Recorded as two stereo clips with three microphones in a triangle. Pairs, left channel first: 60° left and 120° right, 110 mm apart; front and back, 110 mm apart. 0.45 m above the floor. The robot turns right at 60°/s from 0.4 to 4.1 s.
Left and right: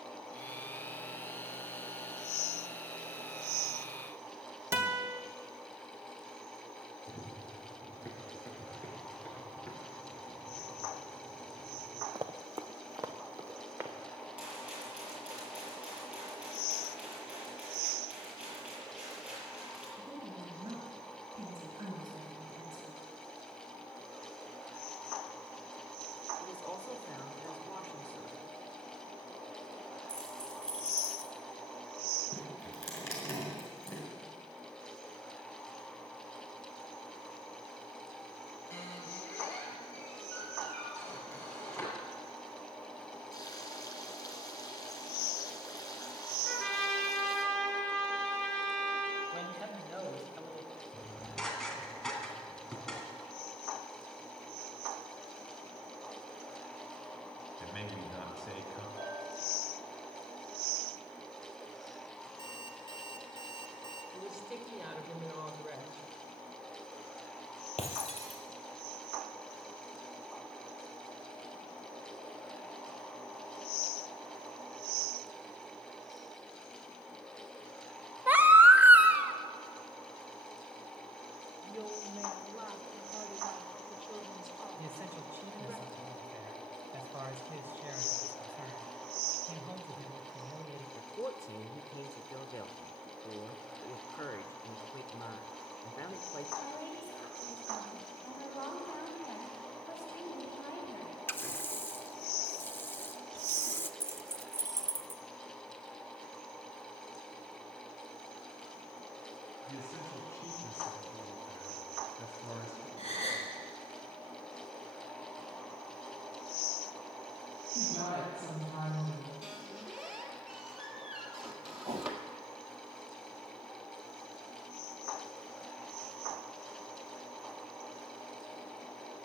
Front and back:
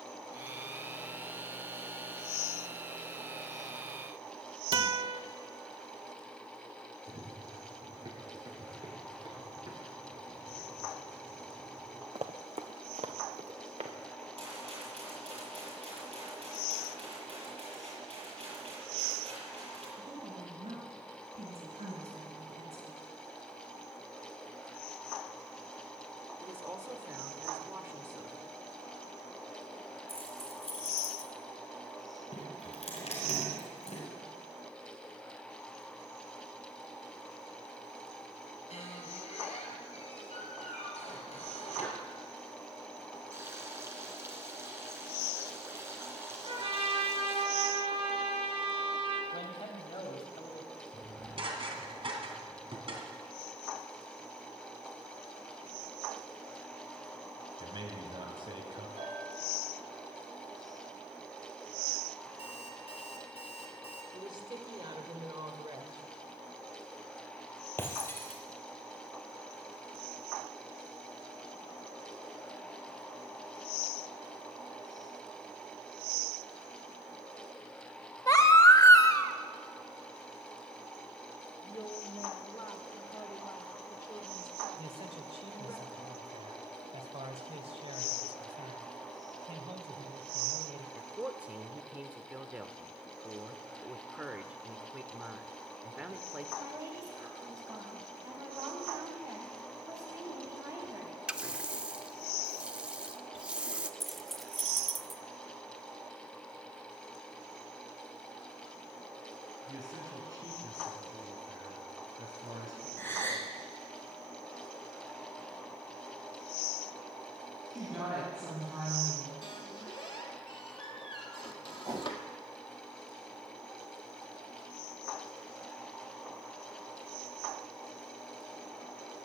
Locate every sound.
4.7 s a guitar: 175° left, 1.3 m
7.1 s running footsteps: 125° left, 2.5 m; by 12.0 s 140° left, 6 m
12.2 s running footsteps: 165° right, 1.1 m; by 14.3 s 170° left, 2.5 m
14.4 s a rattle: 160° left, 8 m
20.0 s a woman speaking: 170° right, 7.5 m
26.4 s a woman speaking: 125° left, 1.6 m
30.1 s keys jangling: 20° right, 3 m
32.3 s dripping: 5° right, 5 m
38.7 s a squeak: 5° right, 5.5 m
43.3 s frying: 115° left, 2 m
46.5 s a trumpet: 140° left, 3 m
49.3 s a man speaking: 30° right, 2.0 m
50.9 s dishes clattering: 145° left, 2.5 m
57.6 s a man speaking: 145° left, 2 m
59.0 s a bell: 175° left, 3.5 m
62.4 s an alarm clock: 15° left, 2 m
64.1 s a woman speaking: 155° left, 2.0 m
67.8 s breaking glass: 70° left, 2 m
78.3 s a baby crying: 50° right, 0.9 m
81.6 s a woman speaking: 40° right, 1.4 m
84.8 s a man speaking: 170° left, 1.8 m
91.0 s a man speaking: 105° left, 0.9 m
96.6 s a woman speaking: 120° left, 3.5 m
101.3 s a running tap: 110° left, 0.6 m
104.0 s keys jangling: 90° right, 0.5 m
109.7 s a man speaking: 125° left, 5 m
113.0 s a gasp: 70° left, 3 m
117.7 s a woman speaking: 105° left, 4.5 m
119.4 s a squeak: 40° right, 1.6 m
121.9 s a whoosh: 130° right, 1.0 m